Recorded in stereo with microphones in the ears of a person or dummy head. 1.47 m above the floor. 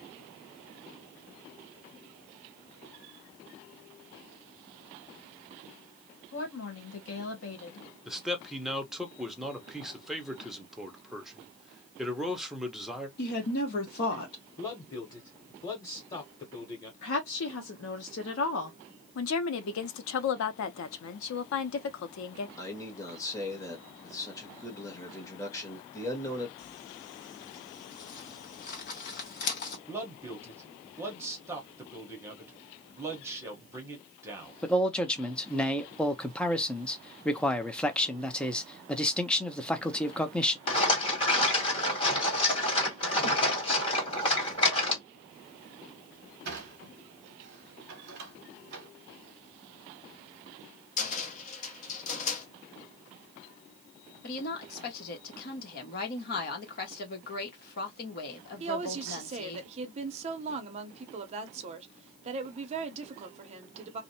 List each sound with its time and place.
6.3 s a woman speaking: 75° left (ahead or behind), 1.1 m
8.1 s a man speaking: centre (ahead or behind), 0.8 m
13.2 s a woman speaking: 55° left (ahead or behind), 0.9 m
14.6 s a man speaking: 25° left (ahead or behind), 0.7 m
17.0 s a woman speaking: 70° left (ahead or behind), 0.7 m
19.1 s a woman speaking: 80° left, 0.5 m
22.6 s a man speaking: 15° left (ahead or behind), 1.2 m
26.6 s crumpling: 45° left (ahead or behind), 1.3 m
29.9 s a man speaking: 15° right (ahead or behind), 0.9 m
34.6 s a man speaking: 5° left (ahead or behind), 0.5 m
40.7 s a rattle: 30° left (ahead or behind), 1.6 m
46.5 s a sliding door: 55° right (ahead or behind), 0.8 m
51.0 s a cupboard door: 40° left (ahead or behind), 0.8 m
54.2 s a woman speaking: 50° left (ahead or behind), 1.1 m
58.6 s a woman speaking: 35° right (ahead or behind), 0.7 m